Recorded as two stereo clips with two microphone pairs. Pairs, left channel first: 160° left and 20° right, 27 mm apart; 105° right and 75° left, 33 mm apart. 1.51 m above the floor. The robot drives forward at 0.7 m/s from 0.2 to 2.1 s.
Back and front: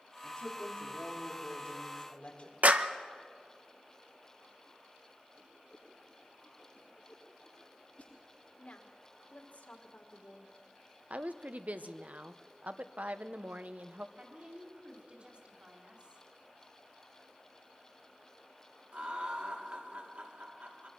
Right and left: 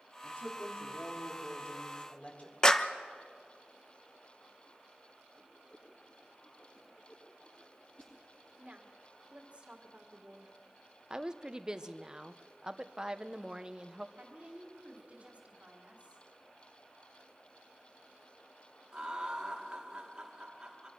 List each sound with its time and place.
0.2 s a woman speaking: 145° right, 4.5 m; by 2.5 s 155° right, 5.5 m
2.6 s a clap: 35° right, 0.9 m
5.3 s a whoosh: 165° right, 8 m
8.6 s a woman speaking: 130° left, 1.8 m
11.1 s a woman speaking: 10° left, 1.0 m
14.2 s a woman speaking: 25° left, 4 m
18.9 s laughter: 5° left, 3 m